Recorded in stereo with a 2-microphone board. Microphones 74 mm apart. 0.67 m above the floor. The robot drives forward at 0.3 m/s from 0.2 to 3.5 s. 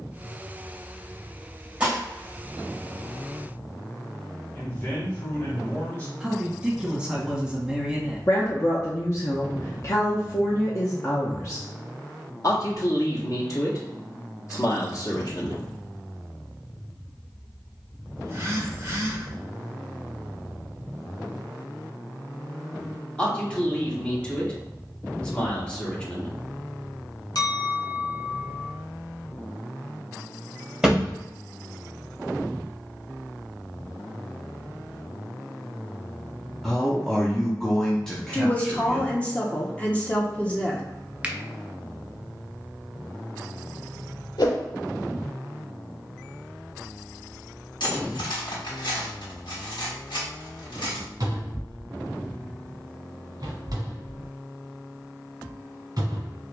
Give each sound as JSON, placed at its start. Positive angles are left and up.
{"t": 1.8, "sound": "dishes clattering", "side_deg": -15, "distance_m": 2.0}
{"t": 4.5, "sound": "a man speaking", "side_deg": 25, "distance_m": 1.8}
{"t": 6.2, "sound": "a man speaking", "side_deg": -10, "distance_m": 1.0}
{"t": 8.3, "sound": "a woman speaking", "side_deg": 40, "distance_m": 0.7}
{"t": 12.4, "sound": "a man speaking", "side_deg": 50, "distance_m": 1.2}
{"t": 18.2, "sound": "a phone buzzing", "side_deg": -35, "distance_m": 1.3}
{"t": 23.2, "sound": "a man speaking", "side_deg": 15, "distance_m": 1.4}
{"t": 27.4, "sound": "a clink", "side_deg": 60, "distance_m": 0.8}
{"t": 30.8, "sound": "a thud", "side_deg": -5, "distance_m": 1.5}
{"t": 36.6, "sound": "a man speaking", "side_deg": 5, "distance_m": 0.7}
{"t": 38.3, "sound": "a woman speaking", "side_deg": 20, "distance_m": 0.8}
{"t": 41.2, "sound": "a finger snap", "side_deg": -15, "distance_m": 0.5}
{"t": 44.4, "sound": "a whoosh", "side_deg": 65, "distance_m": 1.9}
{"t": 47.8, "sound": "cutlery clinking", "side_deg": 75, "distance_m": 1.3}
{"t": 51.2, "sound": "a cupboard door", "side_deg": -55, "distance_m": 1.7}